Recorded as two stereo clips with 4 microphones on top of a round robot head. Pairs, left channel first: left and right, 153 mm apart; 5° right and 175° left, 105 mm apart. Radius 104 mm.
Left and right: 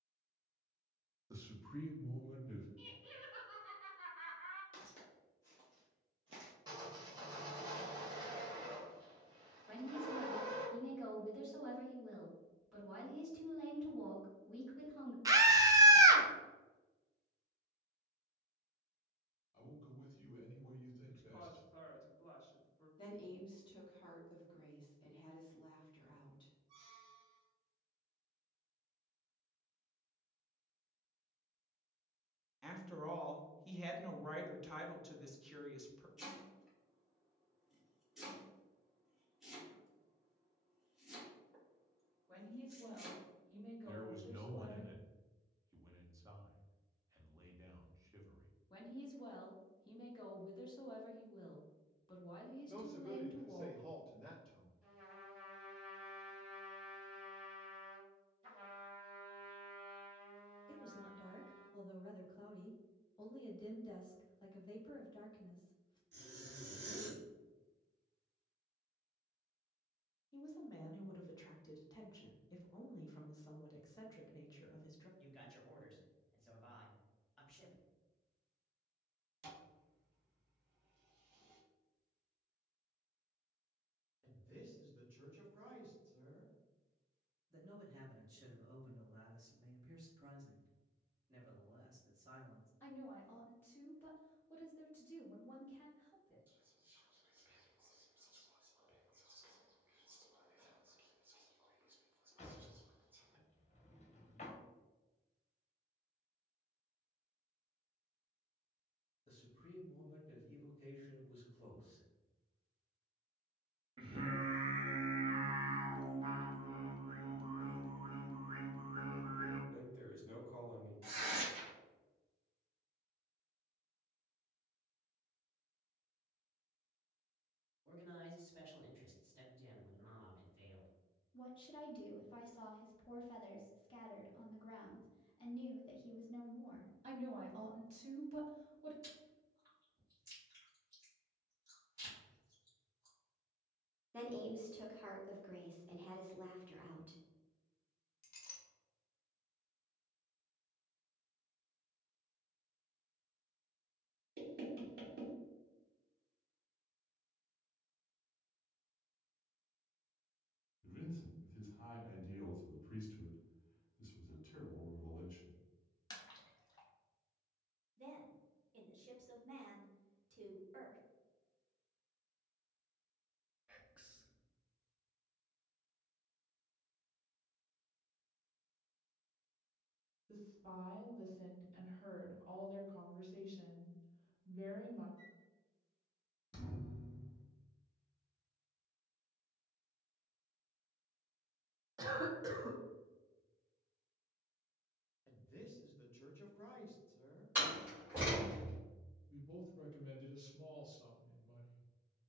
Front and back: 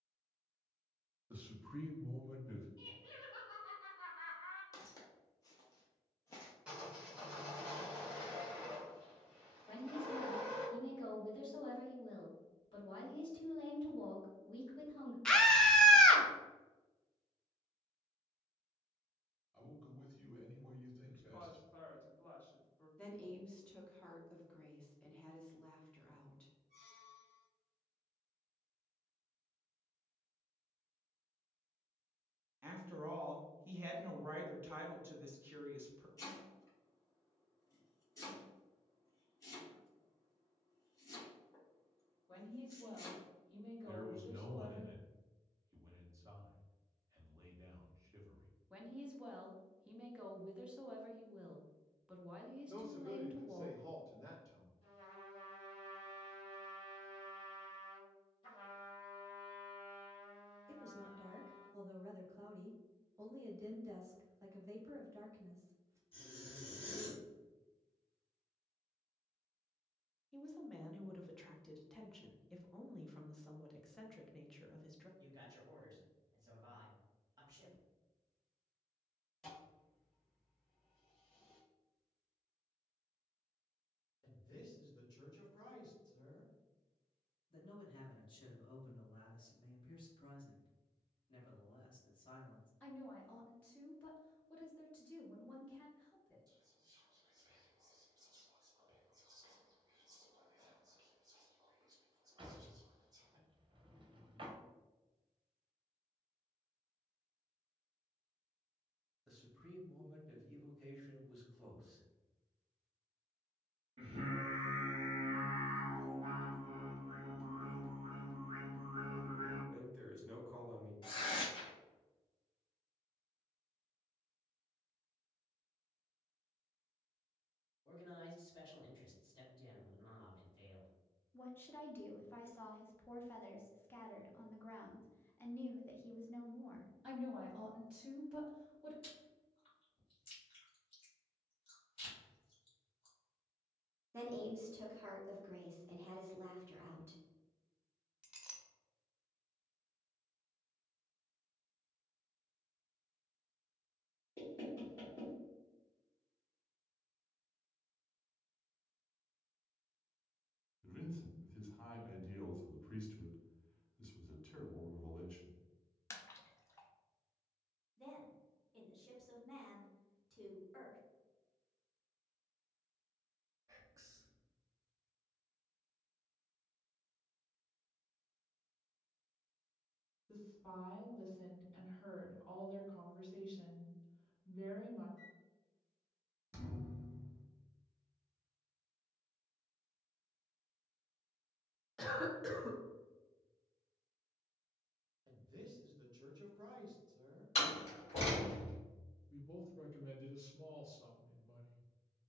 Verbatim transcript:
The supreme moment is When he is young, he may go whithersoever he will, but while he is too lame to walk, weak with hunger. I will go with you anywhere you think best. Then Ames took heart of grace and had his laughter out. After all, he had no right or title to this curious per- When he is well, he may go There was no one in it. He went inside and lay down shivering. When he is well, he may go whithersoever he will, but while he is no too lame to walk... No civilian could say halt in that tone. It was not dark, although rather cloudy, only a dim dusk, like a vapor of darkness. He was a man who would have attracted attention, if only from the somewhat eccentric nature of his dress. You've got your orders, and so have I. Up ship. This is the Church of Christ, sir. That no inhabitant should have opened a lattice may appear surprising. Nevertheless, that silence... I know I oughtn't to, but what is there to do when one can't help it? The supreme moment of evocation was close. There is no call on me. Organized special interests stepped in with a mob and failed. What should I do if I saw his poor feathers scattered on the ground and knew that he was no more? I know I oughtn't to, but what... Then Ames took heart of grace and had his laughter out. To Vincent, with his high ideals of the priesthood, this was a terrible revelation. Then, in the ships of man, to Earth. X. The spy listened and heard all their conversation, very much. This is the Church of Christ, sir. We both recommended a small sum in money.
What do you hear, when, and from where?
1.3 s a man speaking: 135° right, 0.6 m; by 2.7 s 55° left, 1.0 m
2.8 s laughter: 10° right, 1.3 m
4.7 s footsteps: 45° left, 0.9 m; by 6.5 s 75° right, 0.7 m
6.7 s sawing: 120° right, 1.1 m
9.7 s a woman speaking: 5° right, 1.5 m
15.2 s a scream: 80° right, 0.5 m
19.5 s a man speaking: 80° left, 1.4 m
21.1 s a woman speaking: 45° left, 1.0 m
23.0 s a woman speaking: 65° left, 0.8 m
26.7 s a squeak: 145° right, 0.7 m
32.6 s a woman speaking: 175° right, 0.6 m
36.2 s chopping: 5° right, 1.1 m
42.3 s a woman speaking: 15° right, 1.6 m
43.9 s a man speaking: 150° right, 0.7 m
48.7 s a woman speaking: 105° left, 0.7 m
52.7 s a man speaking: 10° left, 1.4 m
54.8 s a trumpet: 15° right, 1.5 m
58.4 s a trumpet: 40° right, 1.3 m
60.7 s a woman speaking: 130° left, 1.0 m
66.1 s a zipper: 65° right, 1.1 m
70.3 s a woman speaking: 75° left, 0.6 m
75.2 s a man speaking: 175° left, 1.3 m
79.4 s a thud: 95° right, 0.7 m
84.2 s a man speaking: 20° right, 1.5 m
87.5 s a man speaking: 30° right, 1.0 m
92.8 s a woman speaking: 45° left, 0.9 m
96.5 s whispering: 160° right, 0.8 m
102.4 s a drawer: 135° left, 0.7 m
109.3 s a man speaking: 85° left, 1.4 m
114.0 s singing: 150° right, 0.6 m
119.7 s a man speaking: 105° left, 1.4 m
121.0 s tearing paper: 45° right, 1.0 m
127.8 s a man speaking: 25° right, 1.7 m
131.3 s a woman speaking: 55° left, 0.8 m
137.0 s a woman speaking: 105° right, 1.1 m
139.0 s chewing: 25° right, 1.5 m
144.1 s a woman speaking: 155° right, 0.8 m
148.2 s a clink: 95° left, 0.8 m
154.4 s knocking: 75° right, 0.8 m
160.8 s a man speaking: 75° left, 1.1 m
166.1 s a splash: 45° left, 0.5 m
168.0 s a woman speaking: 95° right, 0.9 m
173.7 s whispering: 165° right, 0.6 m
180.3 s a woman speaking: 75° right, 1.7 m
185.2 s a flute: 75° left, 0.9 m
186.5 s a thud: 125° left, 0.6 m
192.0 s a cough: 95° right, 0.7 m
195.3 s a man speaking: 160° left, 0.9 m
197.6 s a door slam: 10° right, 1.2 m
199.3 s a man speaking: 45° right, 1.1 m